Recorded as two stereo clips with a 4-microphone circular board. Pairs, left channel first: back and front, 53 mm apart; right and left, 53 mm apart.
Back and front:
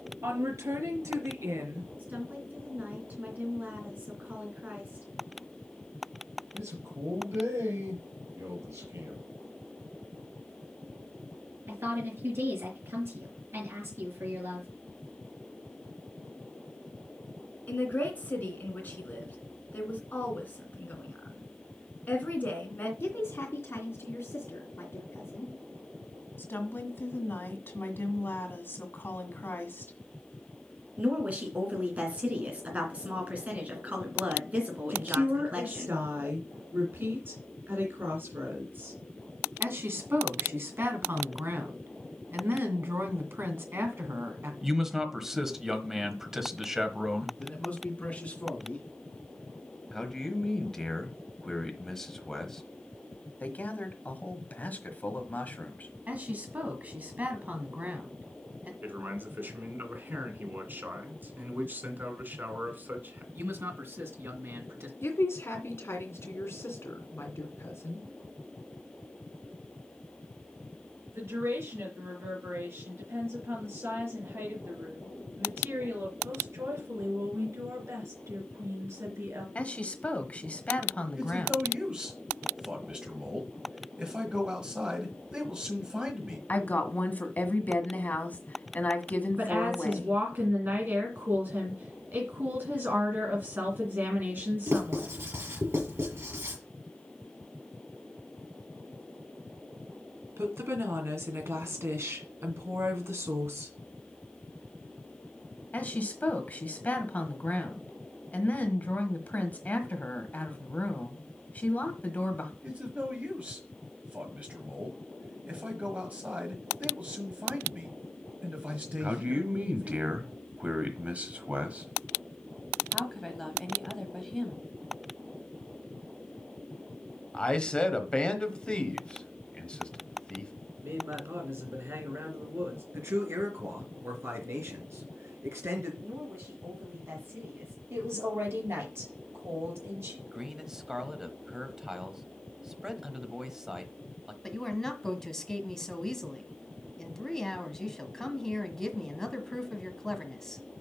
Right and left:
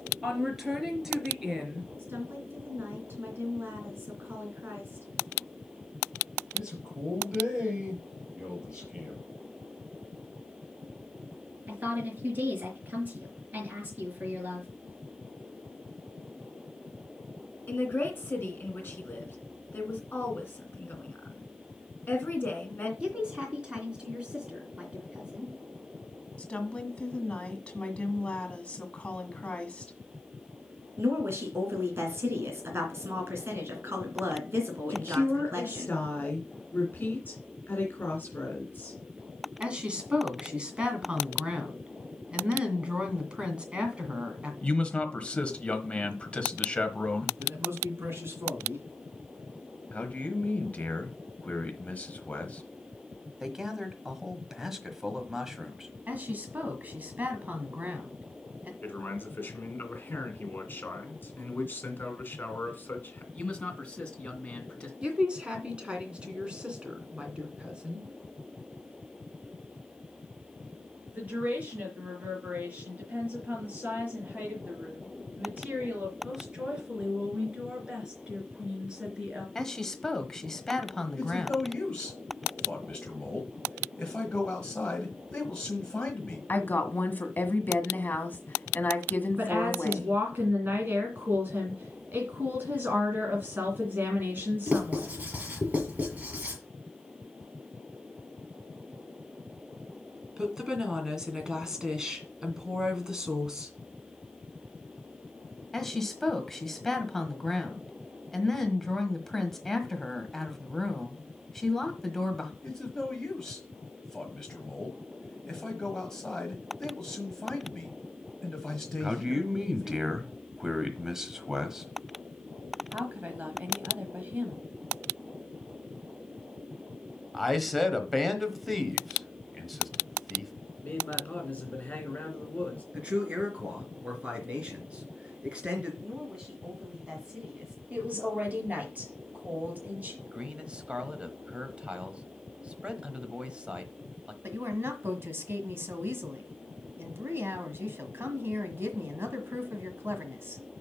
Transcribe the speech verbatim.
On returning to the inn, stumbling through the night to my dim lattice, so calling Christ. It's a cold day, yelled the scamp. I thought in a few days I could come to you and ask you for your love. In the great city in which he lived, there was always something going on. Every day meant give these happy tidings to your sister, my dear cousin. Stumbling through the night to my dim lattice, so calling Christ. Nor was she overly fastidious about the small percentage of colored blood visible in John's complexion. Sigh, repeat at a crossroads. As she spoke, she spat upon the ground, and then, drawing the prince after her... After you must not persist, young man, protested the chaperone. Then it must be precious foggy. How do you mean, dear? Queried Missus West. They gathered a whole basket full of mushrooms. As she spoke, she spat upon the ground. It reminds the fisherman of a heron he once shot, and which sent out a shower of such... You must not persist, young man. Protest. Give these happy tidings to your sister, my dear cousin. The duration of the reverberation depends upon the size and height of the room. The material of most joyfully will we do our best, dear queen, said the elf. As she spoke, she spat upon the it's ground. It's no use, thought Mister Mole. If I go outside, they will soon find me. I've got one for every bed in the house, and I've given but four away. But as his walk in the night air cooled him, it cooled his ardor of self-examination somewhat. Put the bananas in a glass dish and pour over the sauce. As she spoke, she spat upon the ground, and then, drawing the prince after her out of the room, she locked the door behind. It's of no use, thought Mister Mole. If I go outside, they will soon find me. And if I stay How here... do you mean, dear? Queried Missus West. How could I love any other but him? I said a band of thieves, insisted the thief. Me and my partners have been hanging around in the woods. The true Iroquois, or Five Nations, extended... Nor was she overly fastidious. It was already night, cold and chill. Green and scarlet of curved tiles spread under the boy's sight. Like but you are not going to escape me so easily. In three hours you shall come here and give me another proof of your cleverness.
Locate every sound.
0.2 s a woman speaking: 5° left, 3 m
2.0 s a woman speaking: 50° left, 3.5 m
6.5 s a man speaking: 15° left, 4.5 m
11.7 s a woman speaking: 30° left, 4.5 m
17.7 s a woman speaking: 135° right, 2.0 m
23.0 s a woman speaking: 155° left, 2.5 m
26.4 s a woman speaking: 150° right, 1.7 m
31.0 s a woman speaking: 60° left, 2.5 m
34.9 s a woman speaking: 40° right, 2 m
39.6 s a woman speaking: 25° left, 2 m
44.6 s a man speaking: 70° right, 1.1 m
47.4 s a man speaking: 120° left, 3 m
49.9 s a man speaking: 105° right, 1.1 m
53.4 s a man speaking: 165° left, 1.4 m
56.1 s a woman speaking: 45° left, 1.4 m
58.8 s a man speaking: 45° right, 2 m
63.3 s a man speaking: 25° right, 2 m
65.0 s a woman speaking: 160° left, 2.5 m
71.1 s a woman speaking: 35° left, 4.5 m
76.2 s a woman speaking: 20° left, 4 m
79.5 s a woman speaking: 160° right, 1.0 m
81.1 s a man speaking: 40° right, 1.6 m
86.5 s a woman speaking: 135° right, 1.4 m
89.4 s a woman speaking: 45° left, 2.5 m
94.7 s writing: 30° left, 5 m
100.4 s a woman speaking: 15° left, 2.5 m
105.7 s a woman speaking: 170° right, 1.5 m
112.6 s a man speaking: 20° right, 1.2 m
119.0 s a man speaking: 20° left, 1.2 m
122.9 s a woman speaking: 100° left, 1.1 m
127.3 s a man speaking: straight behind, 1.1 m
130.8 s a man speaking: 30° right, 3 m
132.9 s a man speaking: 25° left, 3 m
136.0 s a woman speaking: 20° left, 1.9 m
137.9 s a woman speaking: 30° left, 5 m
140.2 s a man speaking: 65° left, 1.0 m
144.4 s a woman speaking: 105° left, 1.4 m